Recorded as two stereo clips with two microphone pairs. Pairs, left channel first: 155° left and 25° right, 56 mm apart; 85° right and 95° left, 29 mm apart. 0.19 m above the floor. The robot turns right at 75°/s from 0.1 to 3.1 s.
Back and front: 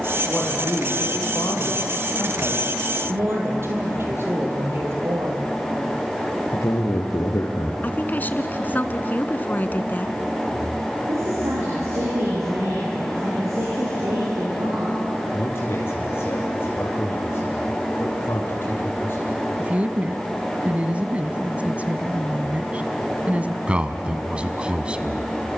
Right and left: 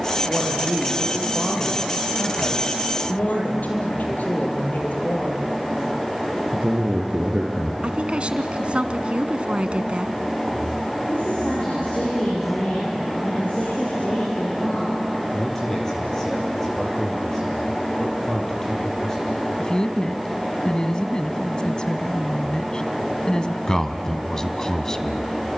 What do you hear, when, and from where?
0.3 s a woman speaking: 80° left, 5 m; by 5.5 s 65° right, 5 m
6.5 s a man speaking: 145° left, 3 m
7.8 s a woman speaking: 110° left, 1.5 m
11.1 s a woman speaking: 50° right, 9.5 m
15.3 s a man speaking: 155° right, 5 m
19.6 s a woman speaking: 55° right, 1.1 m
23.7 s a man speaking: 50° right, 1.2 m